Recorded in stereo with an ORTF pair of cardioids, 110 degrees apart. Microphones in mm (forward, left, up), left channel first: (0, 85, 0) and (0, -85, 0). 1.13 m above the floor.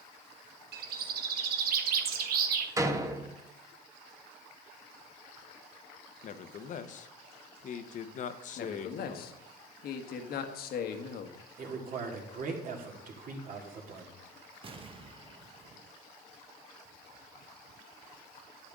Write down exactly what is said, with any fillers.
Nevertheless, he did not say Nevertheless, no. he did not say no. It required a great effort to creep out of the blanket.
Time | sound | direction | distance
0.7 | a bird | 65° right | 1.4 m
2.8 | a door slam | 20° right | 1.1 m
6.2 | a man speaking | 50° left | 1.1 m
8.6 | a man speaking | 65° left | 1.5 m
11.6 | a man speaking | 55° right | 2.5 m
14.6 | an explosion | 35° right | 1.2 m